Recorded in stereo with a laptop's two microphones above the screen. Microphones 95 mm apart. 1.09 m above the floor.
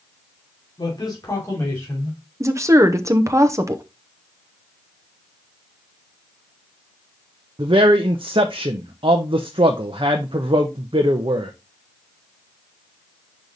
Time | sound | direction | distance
0.8 | a man speaking | 50° left (ahead or behind) | 2.5 m
2.4 | a woman speaking | 30° right (ahead or behind) | 0.7 m
7.6 | a man speaking | 60° right (ahead or behind) | 0.7 m